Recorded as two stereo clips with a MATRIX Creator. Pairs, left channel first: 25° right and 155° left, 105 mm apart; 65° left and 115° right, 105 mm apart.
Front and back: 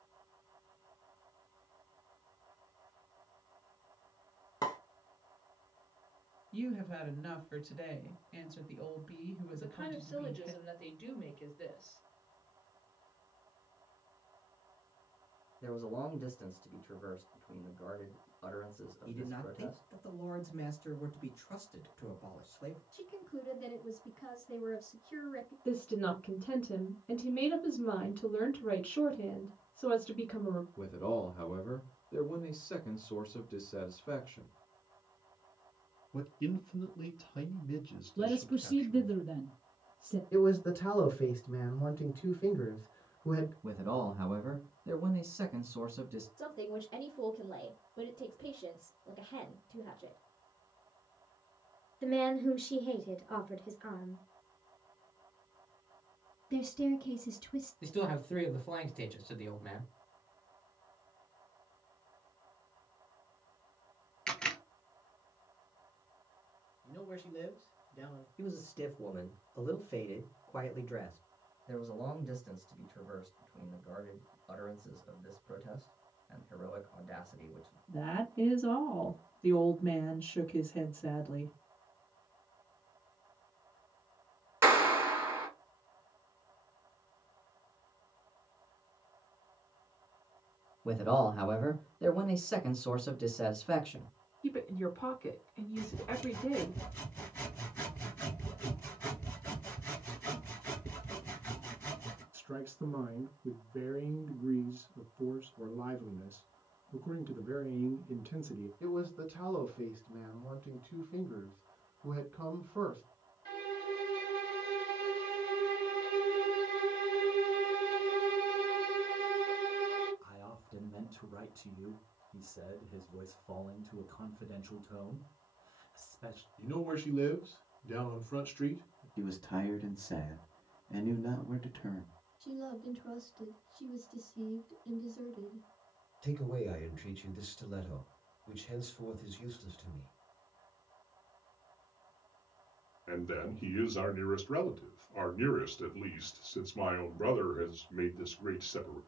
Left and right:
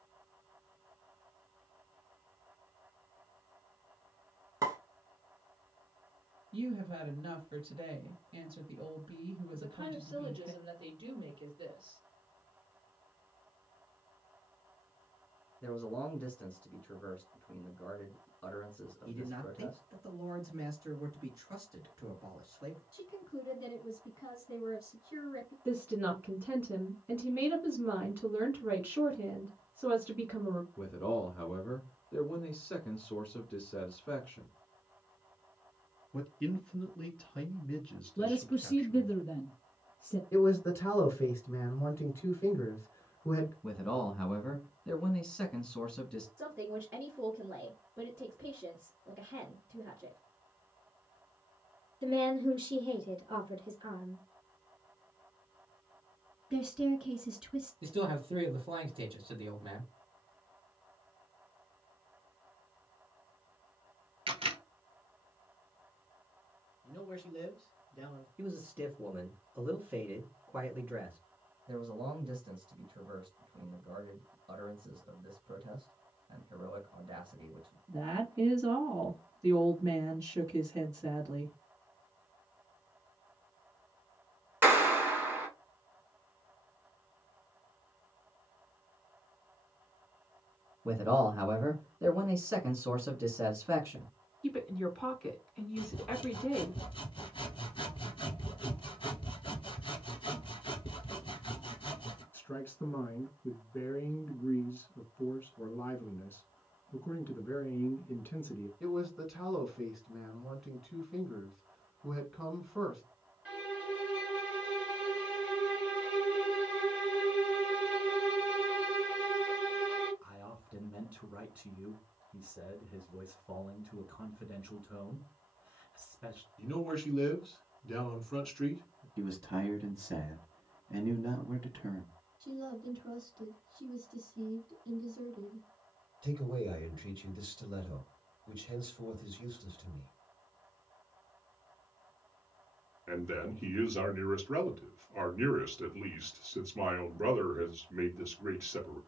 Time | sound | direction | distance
4.6 | a pop | 65° right | 0.7 m
6.5 | a woman speaking | 110° right | 2.5 m
9.5 | a woman speaking | 100° right | 2.0 m
15.6 | a man speaking | 10° left | 1.4 m
19.1 | a man speaking | 75° right | 2.5 m
22.9 | a woman speaking | 30° left | 1.9 m
25.6 | a woman speaking | 80° right | 1.1 m
30.8 | a man speaking | 5° right | 1.2 m
36.1 | a man speaking | 10° right | 1.6 m
38.2 | a woman speaking | 105° left | 1.5 m
40.3 | a man speaking | 20° left | 1.4 m
43.6 | a man speaking | 140° left | 1.3 m
46.4 | a woman speaking | 55° right | 1.9 m
52.0 | a woman speaking | 105° right | 1.9 m
56.5 | a woman speaking | 35° right | 2 m
57.8 | a man speaking | 100° right | 2 m
64.3 | a camera shutter | 105° right | 0.7 m
66.8 | a man speaking | 5° right | 1.8 m
68.4 | a man speaking | 60° right | 1.5 m
71.7 | a man speaking | 110° right | 2.5 m
77.9 | a woman speaking | 80° right | 1.9 m
84.6 | a clap | 165° right | 1.4 m
90.8 | a man speaking | 95° right | 1.3 m
94.4 | a woman speaking | 15° right | 1.6 m
95.8 | sawing | 45° left | 1.1 m
102.3 | a man speaking | 120° left | 1.2 m
108.8 | a man speaking | 165° left | 1.5 m
113.5 | a violin | 45° right | 2 m
120.2 | a man speaking | 175° right | 1.8 m
126.6 | a man speaking | 15° right | 1.4 m
129.2 | a man speaking | 60° right | 2 m
132.4 | a woman speaking | 120° right | 1.7 m
136.2 | a man speaking | 110° right | 2.5 m
143.1 | a man speaking | 60° right | 1.8 m